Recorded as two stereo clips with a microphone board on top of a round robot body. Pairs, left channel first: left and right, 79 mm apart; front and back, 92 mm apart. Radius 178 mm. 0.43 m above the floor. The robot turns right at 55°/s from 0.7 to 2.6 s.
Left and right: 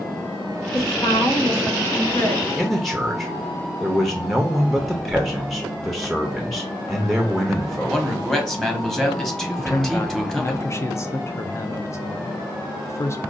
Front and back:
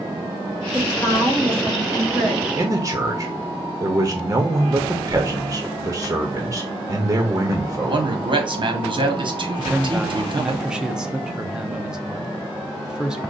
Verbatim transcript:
It's fine, there's something good. In the church, there was no one but the peasants, the servants, and their womenfolk. One regrets Mademoiselle is too petite to accompany. After she had slipped her hand on his arm, first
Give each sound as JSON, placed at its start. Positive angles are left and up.
{"t": 0.7, "sound": "a woman speaking", "azimuth_deg": 50, "distance_m": 2.5}
{"t": 2.6, "sound": "a man speaking", "azimuth_deg": 175, "distance_m": 0.9}
{"t": 7.9, "sound": "a man speaking", "azimuth_deg": 175, "distance_m": 1.2}
{"t": 9.6, "sound": "a man speaking", "azimuth_deg": 105, "distance_m": 0.8}